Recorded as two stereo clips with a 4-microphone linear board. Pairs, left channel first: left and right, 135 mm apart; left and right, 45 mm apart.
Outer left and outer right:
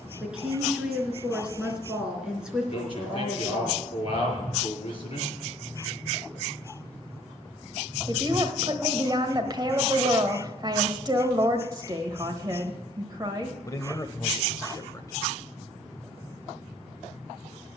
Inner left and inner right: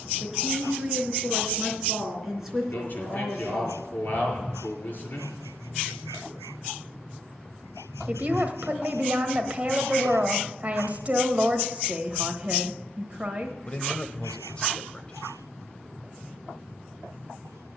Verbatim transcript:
The King tree of the forest must fall, and swiftly. Don't you think she ought to pull out and go visit him? If you have put me beyond the pale of the world, I am still Lord. Stay, hothead, he cried. But in Europe, was different.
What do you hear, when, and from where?
0.2 s a woman speaking: 5° right (ahead or behind), 3.5 m
2.7 s a man speaking: 45° left (ahead or behind), 5 m
8.1 s a woman speaking: 35° right (ahead or behind), 1.4 m
11.7 s a woman speaking: 30° right (ahead or behind), 1.4 m
13.6 s a man speaking: 30° left (ahead or behind), 1.0 m